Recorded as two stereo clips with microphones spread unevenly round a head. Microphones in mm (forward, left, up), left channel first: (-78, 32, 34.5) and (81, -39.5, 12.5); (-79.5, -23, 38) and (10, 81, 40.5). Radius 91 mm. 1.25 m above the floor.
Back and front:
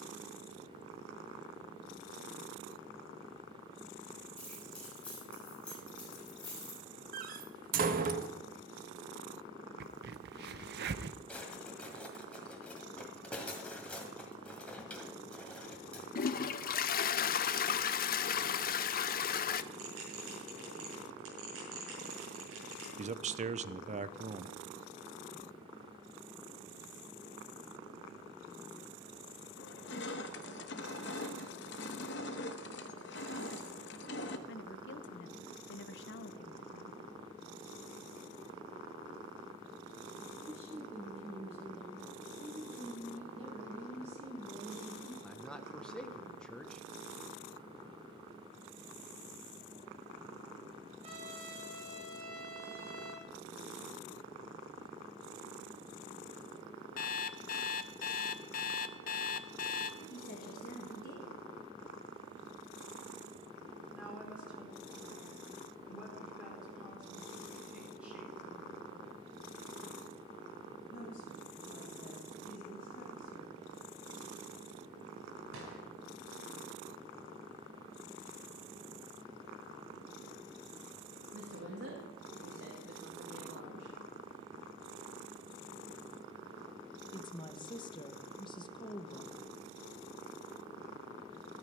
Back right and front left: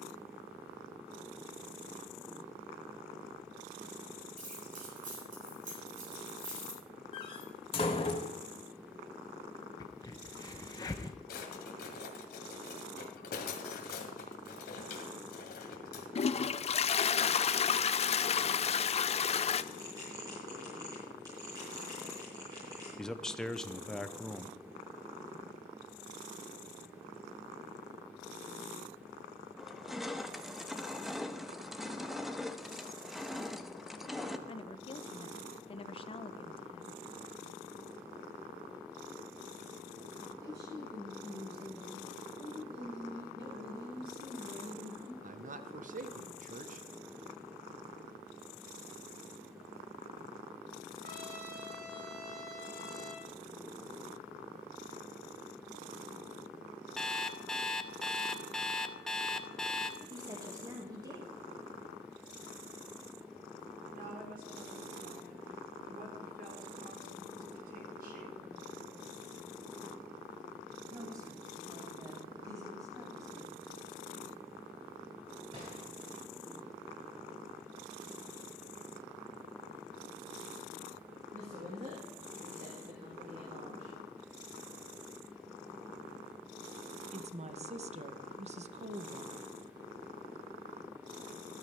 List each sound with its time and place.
4.4 s keys jangling: 70° left, 6.5 m
7.1 s a door slam: 70° right, 0.8 m
9.8 s a crack: 60° right, 0.6 m
11.3 s a drawer: 125° right, 2.0 m
16.1 s a toilet flushing: 165° right, 0.5 m
19.7 s a bell: 20° right, 6.5 m
23.0 s a man speaking: 45° right, 0.6 m
29.6 s crushing: 135° left, 0.9 m
34.5 s a woman speaking: straight behind, 0.9 m
40.4 s a woman speaking: 35° left, 7.5 m
45.2 s a man speaking: 65° left, 1.1 m
51.0 s a trumpet: 35° left, 6 m
57.0 s an alarm clock: 145° left, 0.7 m
60.0 s a woman speaking: 115° left, 2.0 m
63.9 s a woman speaking: 60° left, 4.5 m
70.9 s a woman speaking: 110° left, 7.5 m
75.5 s a gunshot: 10° right, 5 m
81.3 s a woman speaking: straight ahead, 1.9 m
87.1 s a woman speaking: 90° left, 1.0 m